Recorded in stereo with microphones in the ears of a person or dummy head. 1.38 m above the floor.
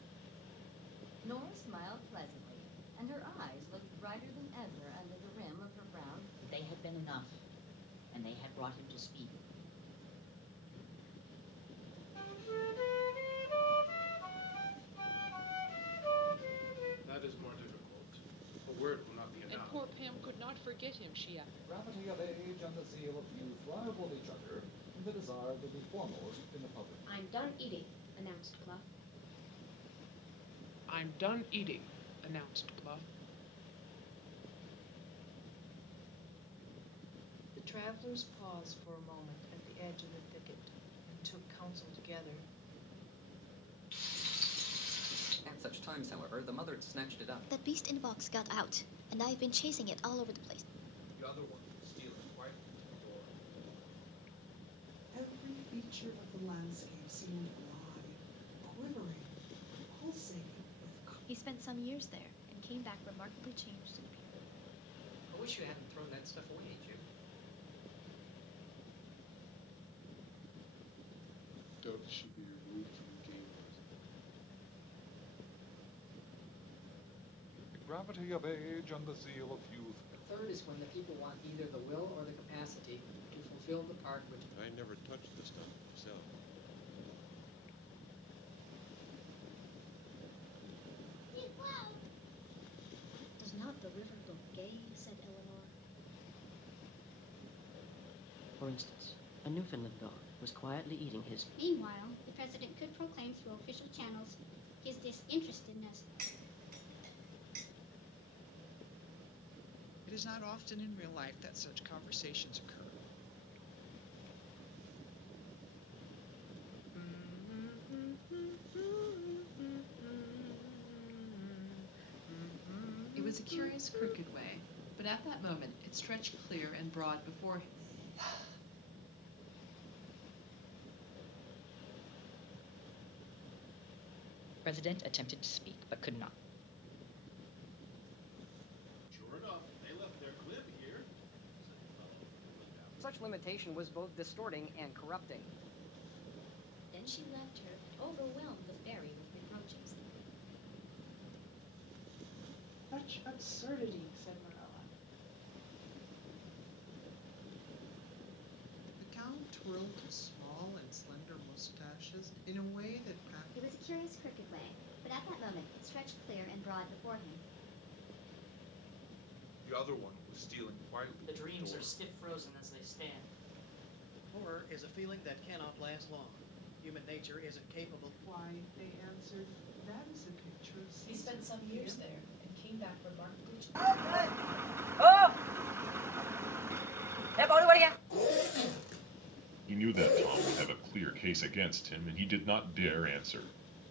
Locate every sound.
1.2 s a woman speaking: 10° right (ahead or behind), 2 m
6.4 s a man speaking: 35° left (ahead or behind), 1.2 m
12.2 s a flute: 30° left (ahead or behind), 3.5 m
17.1 s a woman speaking: 65° left (ahead or behind), 2.5 m
19.5 s a woman speaking: 35° right (ahead or behind), 0.8 m
21.6 s a man speaking: 10° left (ahead or behind), 2 m
27.1 s a woman speaking: 30° left (ahead or behind), 1.5 m
30.9 s a woman speaking: 45° left (ahead or behind), 1.1 m
37.5 s a woman speaking: 15° left (ahead or behind), 1.9 m
43.9 s frying: 50° left (ahead or behind), 3 m
45.5 s a man speaking: 5° right (ahead or behind), 1.5 m
47.5 s a woman speaking: 85° left, 0.6 m
51.1 s a man speaking: 50° left (ahead or behind), 4.5 m
55.1 s a woman speaking: 20° right (ahead or behind), 3 m
61.3 s a woman speaking: 15° left (ahead or behind), 1.0 m
65.3 s a man speaking: 85° left, 4.5 m
71.8 s a man speaking: 35° left (ahead or behind), 1.7 m
77.7 s a man speaking: 15° left (ahead or behind), 0.7 m
80.1 s a man speaking: 85° left, 3.5 m
84.5 s a man speaking: 55° left (ahead or behind), 0.6 m
91.3 s a child speaking: 25° left (ahead or behind), 3.5 m
93.4 s a woman speaking: 15° left (ahead or behind), 1.2 m
98.6 s a man speaking: 15° left (ahead or behind), 0.5 m
101.6 s a woman speaking: 65° left (ahead or behind), 1.4 m
106.2 s cutlery clinking: 40° right (ahead or behind), 2.5 m
110.1 s a woman speaking: 45° left (ahead or behind), 0.7 m
116.9 s singing: 65° left (ahead or behind), 0.5 m
123.2 s a woman speaking: 80° left, 2 m
127.8 s breathing: 30° right (ahead or behind), 1.3 m
134.7 s a man speaking: 35° left (ahead or behind), 0.7 m
139.1 s a man speaking: 75° left (ahead or behind), 4 m
143.0 s a man speaking: 20° left (ahead or behind), 0.5 m
146.9 s a woman speaking: 70° left (ahead or behind), 2.5 m
152.9 s a woman speaking: 20° left (ahead or behind), 4.5 m
159.0 s a woman speaking: 80° left, 1.5 m
163.6 s a woman speaking: 70° left (ahead or behind), 1.3 m
169.7 s a man speaking: 65° left (ahead or behind), 1.4 m
171.3 s a man speaking: 20° left (ahead or behind), 4.5 m
174.3 s a man speaking: 50° left (ahead or behind), 1.5 m
178.2 s a woman speaking: 10° left (ahead or behind), 4.5 m
181.1 s a woman speaking: 30° left (ahead or behind), 5.5 m
183.8 s a shout: 15° right (ahead or behind), 0.5 m
188.1 s a zipper: 70° left (ahead or behind), 1.9 m
189.7 s a man speaking: 50° right (ahead or behind), 0.9 m